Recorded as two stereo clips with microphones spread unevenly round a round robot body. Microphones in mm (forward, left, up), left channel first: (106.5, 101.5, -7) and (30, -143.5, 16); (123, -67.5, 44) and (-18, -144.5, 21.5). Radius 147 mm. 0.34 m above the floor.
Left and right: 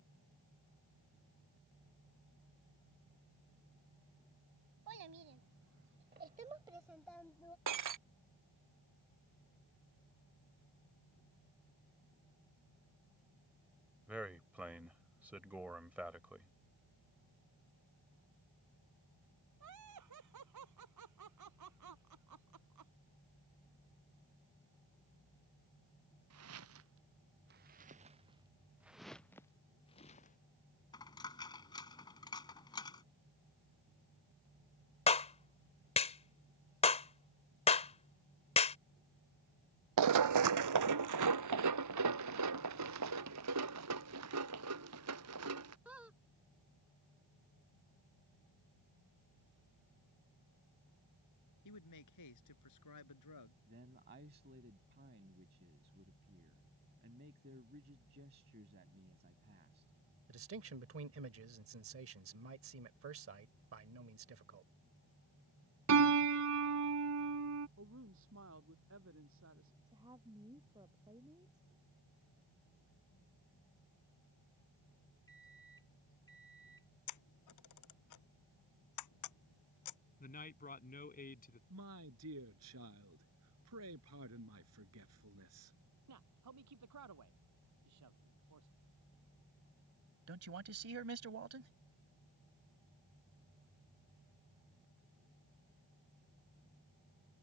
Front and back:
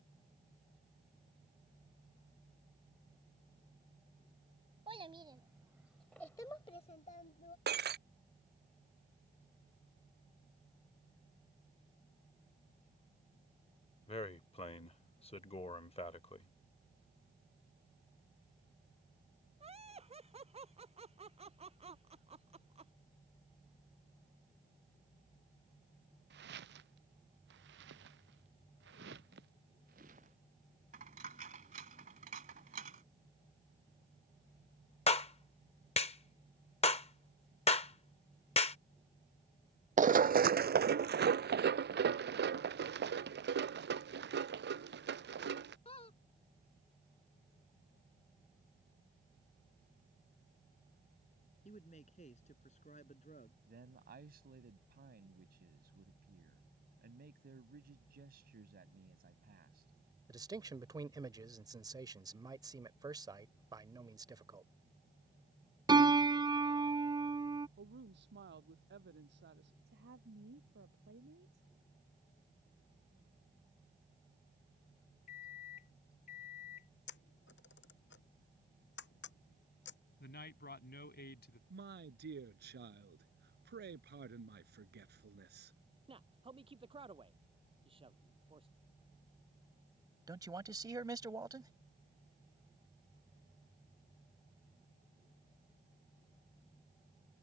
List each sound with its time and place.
4.9 s a child speaking: 100° right; by 7.6 s straight ahead
7.7 s breaking glass: 140° right
14.1 s a man speaking: 20° right
19.6 s laughter: 100° right
26.3 s footsteps: 145° right; by 30.4 s 140° left
30.9 s a dropped coin: 150° left
35.1 s a clap: 50° left
40.0 s running footsteps: 105° right; by 45.8 s 150° right
45.9 s a squeak: 25° right
51.6 s a man speaking: 90° left
53.7 s a man speaking: 165° right
60.3 s a man speaking: 100° right
65.9 s a piano: 90° right
67.8 s a woman speaking: 160° right
69.9 s a woman speaking: 175° left
75.3 s a microwave: straight ahead
77.1 s a camera shutter: 70° left
80.2 s a man speaking: 20° left
81.7 s a man speaking: 150° right
86.1 s a man speaking: 95° right
90.3 s a man speaking: 90° right